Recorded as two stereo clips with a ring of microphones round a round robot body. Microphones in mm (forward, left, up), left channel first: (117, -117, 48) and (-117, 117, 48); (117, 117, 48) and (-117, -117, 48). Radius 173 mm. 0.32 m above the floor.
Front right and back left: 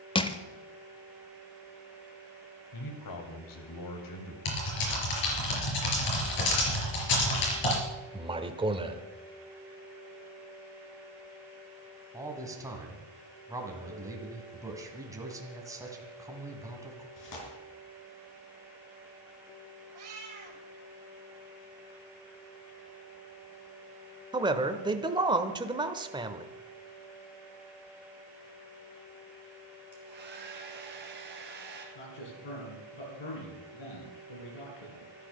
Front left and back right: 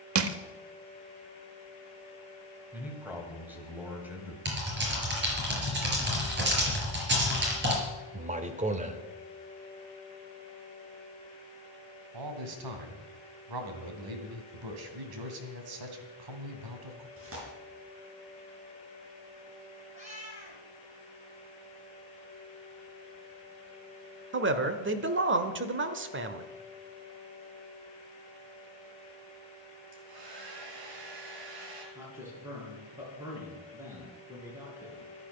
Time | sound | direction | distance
0.1 | crushing | 115° right | 0.9 m
2.7 | a man speaking | 50° right | 2.5 m
4.5 | typing on a keyboard | 75° right | 4.5 m
8.1 | a man speaking | 170° right | 1.2 m
12.1 | a man speaking | 145° right | 2.5 m
17.2 | tearing paper | 80° right | 4.5 m
19.9 | a cat meowing | 155° left | 4 m
24.3 | a man speaking | 155° right | 1.2 m
29.9 | a hair dryer | 160° right | 3 m
31.9 | a man speaking | 50° right | 6 m